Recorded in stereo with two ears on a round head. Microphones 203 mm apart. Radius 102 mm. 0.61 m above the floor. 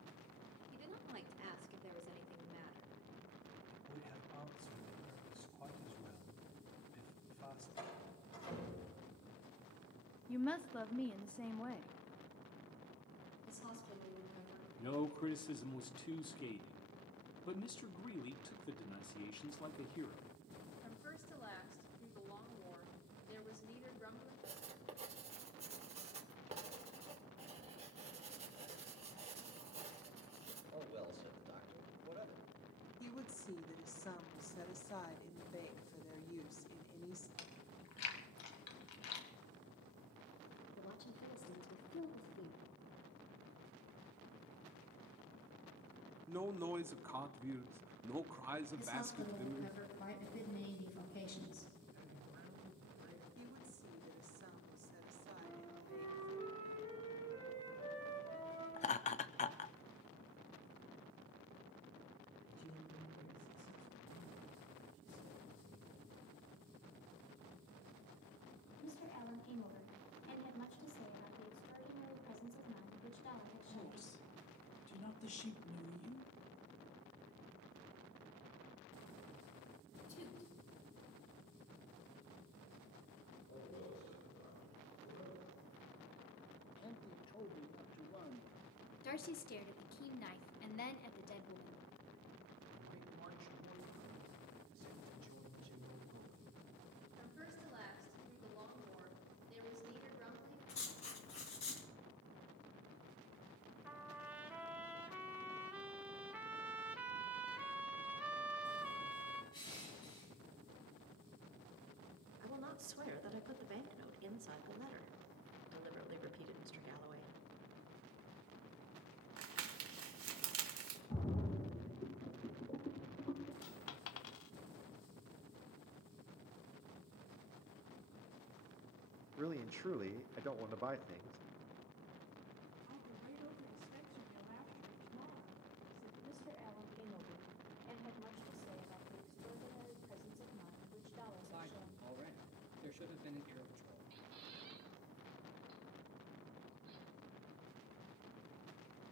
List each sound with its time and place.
0.7 s a woman speaking: 30° right (ahead or behind), 1.4 m
3.7 s a man speaking: 5° left (ahead or behind), 3.5 m
7.8 s a door slam: 25° left (ahead or behind), 8 m
10.3 s a woman speaking: 5° left (ahead or behind), 0.6 m
13.4 s a woman speaking: 25° left (ahead or behind), 6 m
14.8 s a man speaking: 20° left (ahead or behind), 0.8 m
20.8 s a woman speaking: 10° left (ahead or behind), 1.7 m
24.4 s writing: 30° right (ahead or behind), 1.6 m
30.7 s a man speaking: 30° right (ahead or behind), 2 m
33.0 s a woman speaking: 15° left (ahead or behind), 1.1 m
37.4 s chewing: 85° left, 2.0 m
40.8 s a woman speaking: 60° left (ahead or behind), 1.3 m
46.3 s a man speaking: 10° right (ahead or behind), 0.8 m
48.8 s a woman speaking: 45° left (ahead or behind), 6.5 m
51.9 s a man speaking: 65° right (ahead or behind), 3.5 m
53.4 s a woman speaking: 50° right (ahead or behind), 1.9 m
55.4 s a flute: 25° left (ahead or behind), 8 m
58.8 s laughter: 30° left (ahead or behind), 0.6 m
62.4 s a man speaking: 55° left (ahead or behind), 9 m
68.8 s a woman speaking: 60° left (ahead or behind), 5.5 m
73.7 s a woman speaking: 30° left (ahead or behind), 1.6 m
80.1 s a woman speaking: 35° left (ahead or behind), 3.5 m
83.5 s a man speaking: 55° left (ahead or behind), 7 m
86.8 s a man speaking: 20° left (ahead or behind), 1.1 m
89.0 s a woman speaking: 45° left (ahead or behind), 1.1 m
92.7 s a man speaking: 60° right (ahead or behind), 3 m
97.2 s a woman speaking: centre (ahead or behind), 4.5 m
100.7 s writing: 30° left (ahead or behind), 3 m
103.8 s a trumpet: 10° right (ahead or behind), 1.4 m
109.5 s crushing: 20° left (ahead or behind), 5.5 m
112.4 s a woman speaking: 60° right (ahead or behind), 1.6 m
119.4 s crumpling: 65° right (ahead or behind), 1.5 m
121.1 s a splash: 20° left (ahead or behind), 1.4 m
123.6 s a dropped coin: 65° left (ahead or behind), 0.5 m
129.4 s a man speaking: 10° right (ahead or behind), 0.5 m
132.9 s a woman speaking: 65° right (ahead or behind), 2 m
136.2 s a woman speaking: centre (ahead or behind), 2.5 m
141.4 s a man speaking: 30° right (ahead or behind), 1.4 m
144.1 s a squeak: 70° right (ahead or behind), 1.6 m